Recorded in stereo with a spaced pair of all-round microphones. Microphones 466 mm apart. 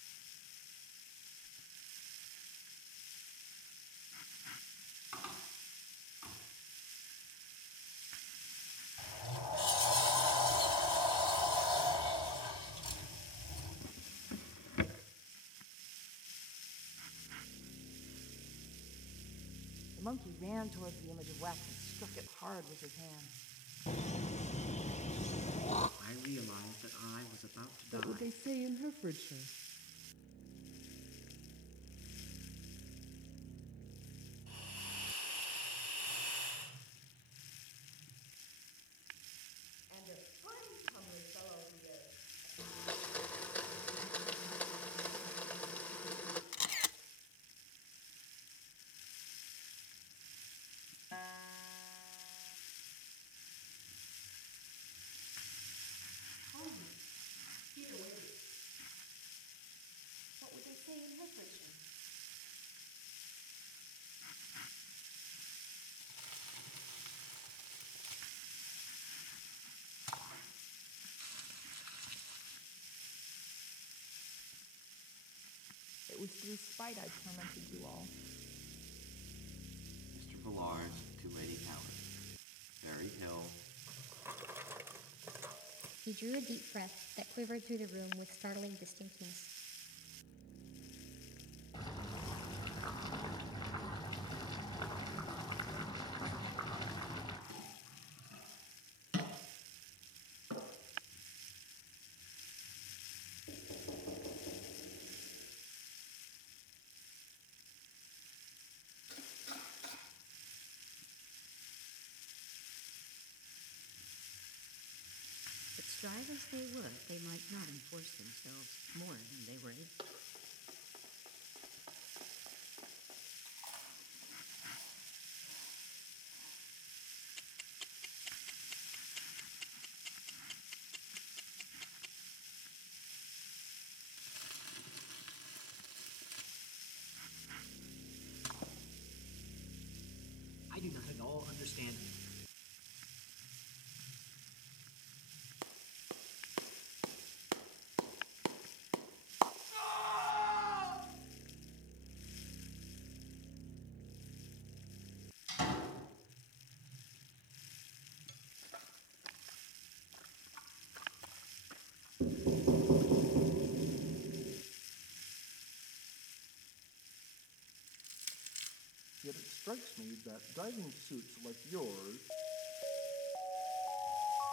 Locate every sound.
5.1 s a cupboard door: 5° right (ahead or behind), 8 m
9.0 s a sliding door: 60° left (ahead or behind), 1.5 m
13.8 s a drawer: 40° left (ahead or behind), 1.0 m
20.0 s a woman speaking: centre (ahead or behind), 1.3 m
23.9 s laughter: 15° left (ahead or behind), 0.7 m
26.0 s a man speaking: 30° left (ahead or behind), 2 m
27.9 s a woman speaking: 25° right (ahead or behind), 0.8 m
34.5 s a hiss: 35° right (ahead or behind), 7 m
39.9 s a woman speaking: 20° left (ahead or behind), 3.5 m
42.6 s a blender: 5° left (ahead or behind), 1.6 m
46.5 s a camera shutter: 50° left (ahead or behind), 0.6 m
51.1 s a guitar: 60° left (ahead or behind), 1.4 m
56.5 s a woman speaking: 35° right (ahead or behind), 8.5 m
60.4 s a woman speaking: 65° right (ahead or behind), 3.5 m
66.0 s crumpling: 45° right (ahead or behind), 4 m
71.2 s crumpling: 35° right (ahead or behind), 1.8 m
76.1 s a woman speaking: 5° left (ahead or behind), 1.0 m
80.2 s a man speaking: 50° right (ahead or behind), 2.5 m
83.9 s a drawer: 5° right (ahead or behind), 1.2 m
86.1 s a woman speaking: 20° right (ahead or behind), 1.4 m
91.7 s boiling: 10° left (ahead or behind), 4.5 m
97.5 s a clink: 35° right (ahead or behind), 7.5 m
103.5 s knocking: 35° left (ahead or behind), 1.5 m
109.1 s chopping: 25° right (ahead or behind), 7 m
115.8 s a woman speaking: 30° right (ahead or behind), 1.0 m
120.0 s running footsteps: 10° right (ahead or behind), 7 m
123.5 s chewing: 60° right (ahead or behind), 6.5 m
127.4 s ticking: centre (ahead or behind), 1.3 m
134.2 s crumpling: 30° right (ahead or behind), 3 m
138.6 s tapping: 25° left (ahead or behind), 1.1 m
140.7 s a man speaking: 35° left (ahead or behind), 1.5 m
145.6 s a clap: 50° right (ahead or behind), 0.6 m
149.7 s a scream: 55° right (ahead or behind), 8.5 m
155.5 s a door slam: 55° right (ahead or behind), 5 m
158.3 s footsteps: 20° right (ahead or behind), 1.9 m; by 163.1 s 35° right (ahead or behind), 4 m
162.2 s knocking: 40° right (ahead or behind), 0.7 m
167.9 s crushing: 40° left (ahead or behind), 2 m
169.2 s a man speaking: 5° right (ahead or behind), 1.6 m
172.3 s an alarm: 5° left (ahead or behind), 1.5 m